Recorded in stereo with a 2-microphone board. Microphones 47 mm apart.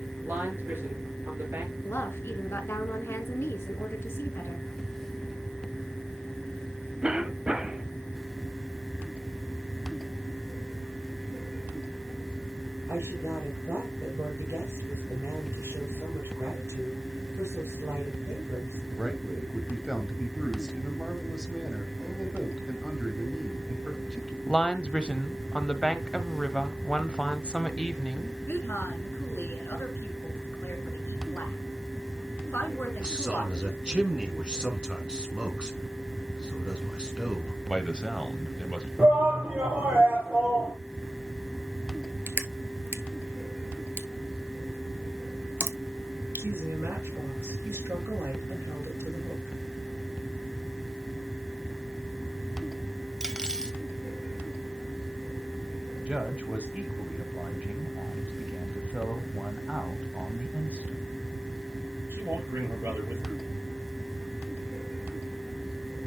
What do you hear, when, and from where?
0.2 s a woman speaking: 50° right (ahead or behind), 4 m
1.8 s a woman speaking: 65° left (ahead or behind), 3 m
7.0 s a cough: 20° right (ahead or behind), 1.0 m
12.9 s a woman speaking: 75° right (ahead or behind), 6.5 m
18.9 s a man speaking: 10° right (ahead or behind), 1.7 m
24.5 s a woman speaking: 25° left (ahead or behind), 1.0 m
28.5 s a woman speaking: 50° left (ahead or behind), 3 m
33.0 s a man speaking: 20° right (ahead or behind), 2 m
37.7 s a man speaking: 20° left (ahead or behind), 1.2 m
39.0 s a shout: 40° right (ahead or behind), 3.5 m
42.3 s crushing: 55° right (ahead or behind), 0.9 m
46.4 s a woman speaking: 70° right (ahead or behind), 4.5 m
53.2 s cutlery clinking: 20° left (ahead or behind), 0.7 m
56.0 s a man speaking: 30° right (ahead or behind), 1.3 m
62.1 s a man speaking: 65° right (ahead or behind), 5.5 m